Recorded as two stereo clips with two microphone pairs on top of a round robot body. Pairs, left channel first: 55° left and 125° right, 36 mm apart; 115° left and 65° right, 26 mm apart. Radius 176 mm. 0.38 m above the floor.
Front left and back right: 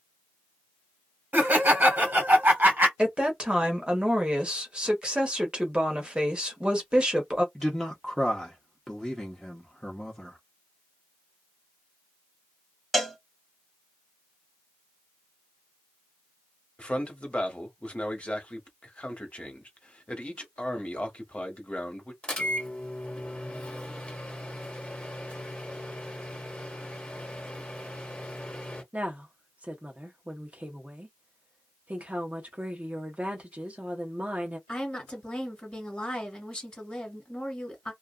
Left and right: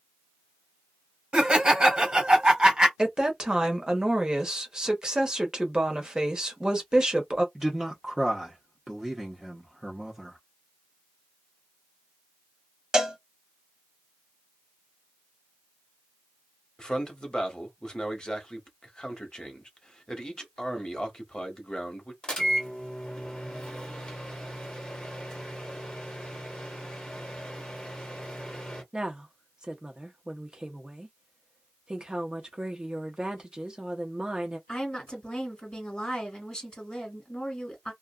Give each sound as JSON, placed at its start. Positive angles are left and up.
{"t": 1.3, "sound": "laughter", "azimuth_deg": -105, "distance_m": 1.7}
{"t": 3.0, "sound": "a woman speaking", "azimuth_deg": -55, "distance_m": 1.3}
{"t": 7.5, "sound": "a man speaking", "azimuth_deg": 5, "distance_m": 1.1}
{"t": 12.9, "sound": "a cowbell", "azimuth_deg": 0, "distance_m": 1.7}
{"t": 16.8, "sound": "a man speaking", "azimuth_deg": 65, "distance_m": 1.4}
{"t": 22.2, "sound": "a microwave", "azimuth_deg": 75, "distance_m": 1.5}
{"t": 28.9, "sound": "a woman speaking", "azimuth_deg": -80, "distance_m": 0.9}
{"t": 34.7, "sound": "a woman speaking", "azimuth_deg": 85, "distance_m": 1.9}